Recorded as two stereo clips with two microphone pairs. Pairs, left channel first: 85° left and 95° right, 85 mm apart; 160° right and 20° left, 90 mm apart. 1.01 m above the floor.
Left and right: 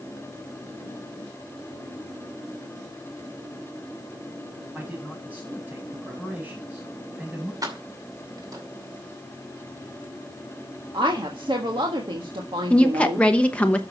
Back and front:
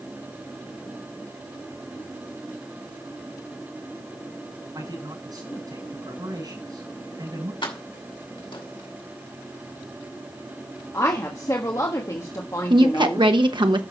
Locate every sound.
4.8 s a man speaking: 25° right, 7.5 m
7.6 s keys jangling: 140° right, 2.5 m
10.9 s a woman speaking: 110° right, 1.4 m
12.7 s a woman speaking: 10° left, 0.9 m